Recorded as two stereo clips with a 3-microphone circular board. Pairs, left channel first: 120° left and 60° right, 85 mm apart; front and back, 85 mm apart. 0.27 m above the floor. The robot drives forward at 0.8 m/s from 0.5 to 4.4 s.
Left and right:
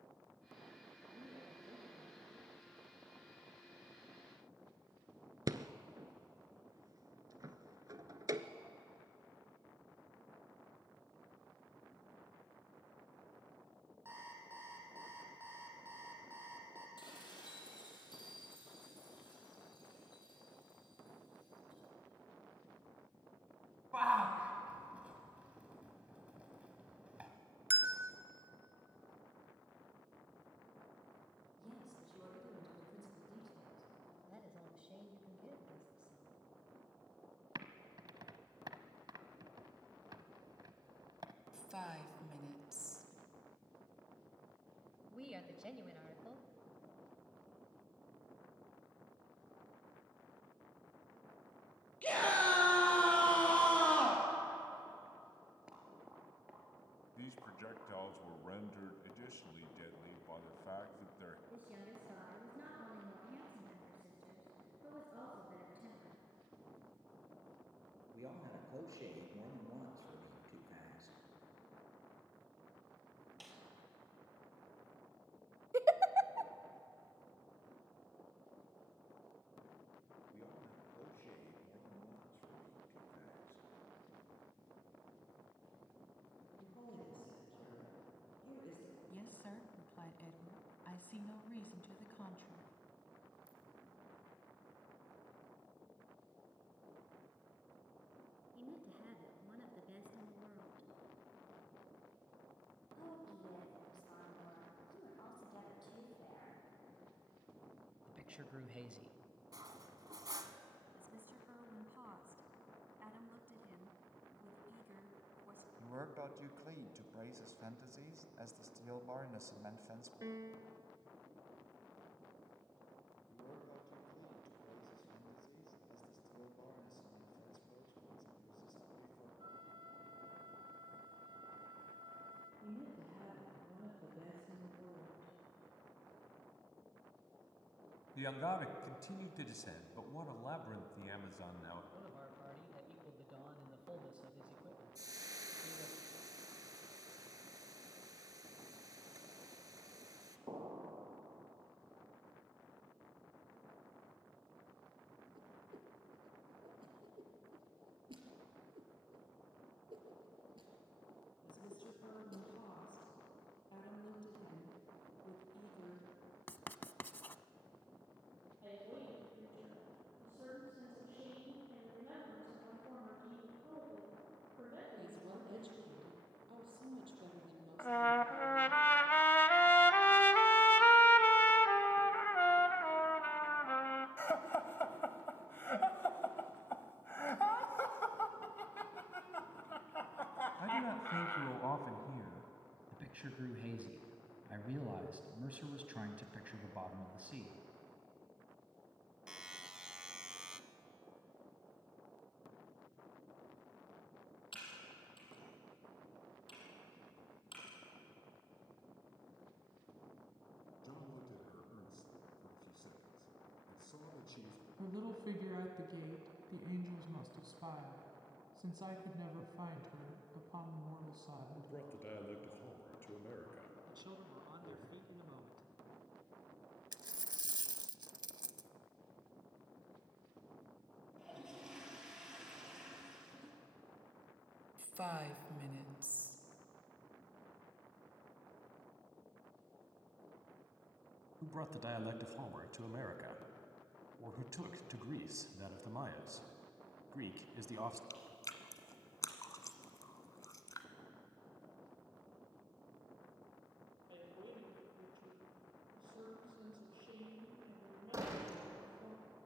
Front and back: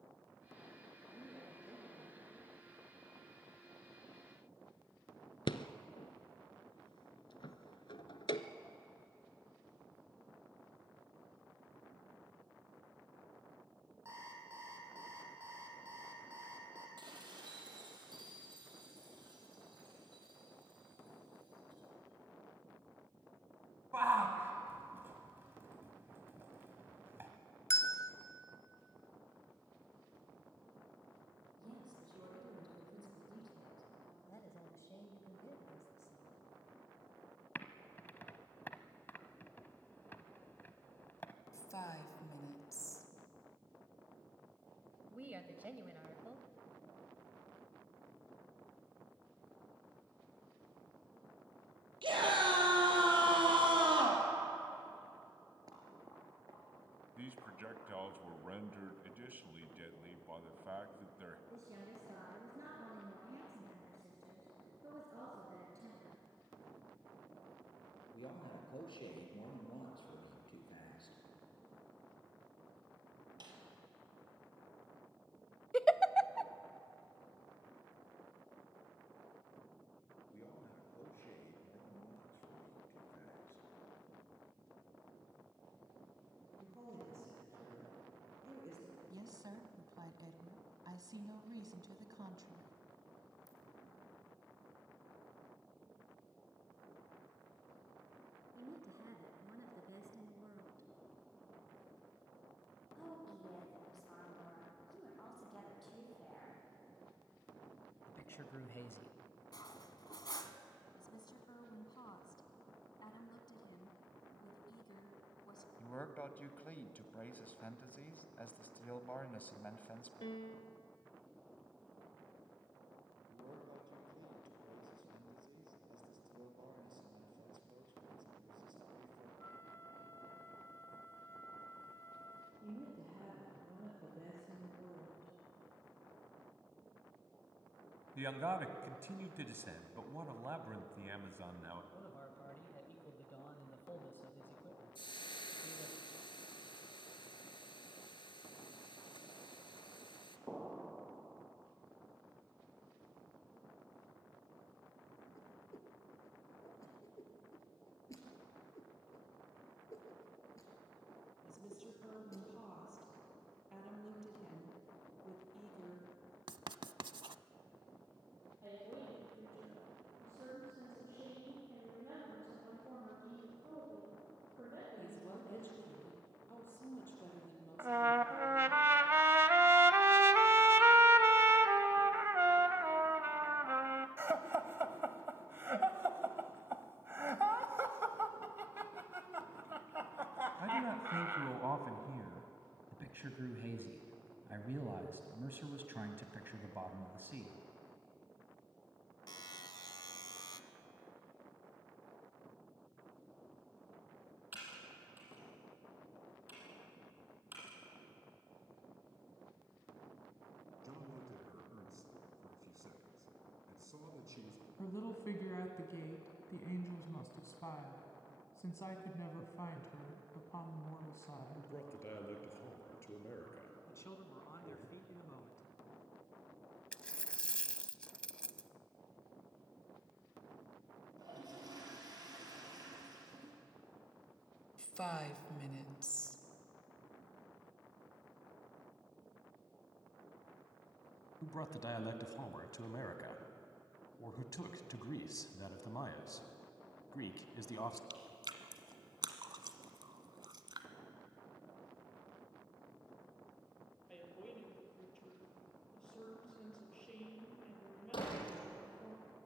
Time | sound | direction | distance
1.1 | a woman speaking | 95° right | 4.5 m
5.5 | a rattle | 15° right | 1.0 m
14.1 | an alarm clock | 125° right | 4 m
17.0 | dishes clattering | 150° left | 5 m
23.9 | a shout | 130° right | 1.9 m
27.7 | a bell | 15° right | 1.1 m
31.6 | a woman speaking | 145° right | 8.5 m
34.3 | a woman speaking | 10° left | 1.7 m
37.5 | typing on a keyboard | 60° right | 0.9 m
41.5 | a woman speaking | 20° left | 2 m
45.1 | a woman speaking | 135° right | 1.4 m
52.0 | a scream | 165° right | 6 m
55.7 | knocking | 140° right | 4 m
57.2 | a man speaking | 125° left | 1.2 m
61.5 | a woman speaking | 130° right | 4 m
68.1 | a man speaking | 15° right | 5 m
73.4 | a snare drum | 150° right | 3.5 m
75.7 | a giggle | 75° right | 0.6 m
80.3 | a man speaking | 60° left | 4.5 m
86.6 | a woman speaking | 125° left | 7.5 m
89.1 | a woman speaking | 175° right | 1.8 m
93.5 | a ringtone | 40° right | 5 m
98.5 | a woman speaking | 130° right | 3 m
103.0 | a woman speaking | 85° left | 9 m
108.1 | a man speaking | straight ahead | 1.0 m
109.5 | cutlery clinking | 30° right | 1.4 m
110.9 | a woman speaking | straight ahead | 2.5 m
115.8 | a man speaking | 55° right | 1.5 m
120.2 | a piano | 10° right | 0.9 m
123.3 | a man speaking | 155° left | 5 m
129.4 | a flute | 60° right | 1.7 m
132.6 | a woman speaking | 125° right | 5.5 m
138.2 | a man speaking | 135° left | 1.4 m
141.9 | a man speaking | 5° right | 1.7 m
144.9 | frying | 15° right | 1.6 m
150.5 | an explosion | 100° right | 1.1 m
155.3 | a whoosh | 50° right | 3.5 m
161.4 | a woman speaking | 95° left | 5.5 m
166.5 | writing | 175° right | 0.5 m
168.6 | a woman speaking | 125° right | 8 m
175.0 | a woman speaking | 65° right | 7 m
177.8 | a trumpet | 160° left | 0.9 m
184.2 | laughter | 155° left | 1.3 m
190.6 | a man speaking | 145° left | 1.4 m
192.9 | a man speaking | 125° right | 1.6 m
199.3 | a buzzer | 20° left | 1.0 m
204.5 | typing on a keyboard | 110° left | 6 m
210.8 | a man speaking | 140° left | 3 m
214.8 | a woman speaking | 45° right | 1.9 m
221.6 | a man speaking | 55° left | 4 m
223.9 | a man speaking | 50° right | 2.5 m
226.9 | a dropped coin | 75° right | 0.6 m
231.2 | a toilet flushing | 145° right | 5 m
234.8 | a woman speaking | 60° right | 1.4 m
241.4 | a man speaking | 25° right | 1.8 m
248.1 | chewing | 160° left | 1.5 m
254.1 | a woman speaking | 80° right | 7 m
258.1 | a door slam | 10° right | 7 m